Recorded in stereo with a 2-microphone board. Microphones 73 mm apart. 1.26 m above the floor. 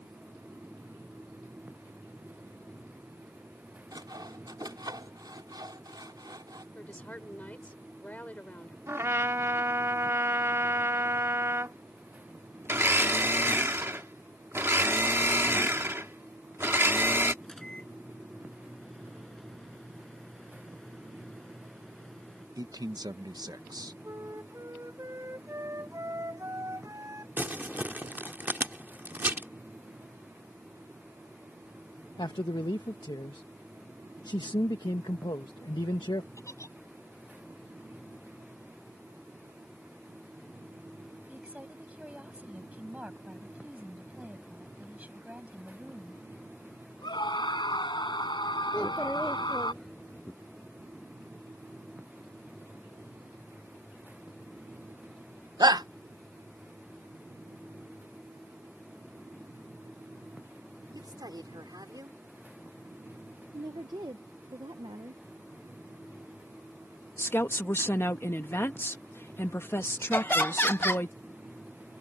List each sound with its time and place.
3.9 s sawing: 65° right (ahead or behind)
6.8 s a woman speaking: 20° left (ahead or behind)
8.9 s a trumpet: 35° right (ahead or behind)
12.7 s a blender: 35° right (ahead or behind)
17.4 s a microwave: 10° left (ahead or behind)
22.6 s a man speaking: 60° right (ahead or behind)
24.0 s a flute: 45° right (ahead or behind)
27.4 s crumpling: 25° right (ahead or behind)
32.2 s a man speaking: 85° left
36.4 s a giggle: 45° left (ahead or behind)
41.3 s a woman speaking: 20° right (ahead or behind)
47.0 s a scream: 90° left
48.7 s a child speaking: 15° left (ahead or behind)
55.6 s a shout: 65° right (ahead or behind)
60.9 s a woman speaking: 65° right (ahead or behind)
63.5 s a woman speaking: 80° right
67.2 s a woman speaking: 30° left (ahead or behind)
70.1 s laughter: 30° left (ahead or behind)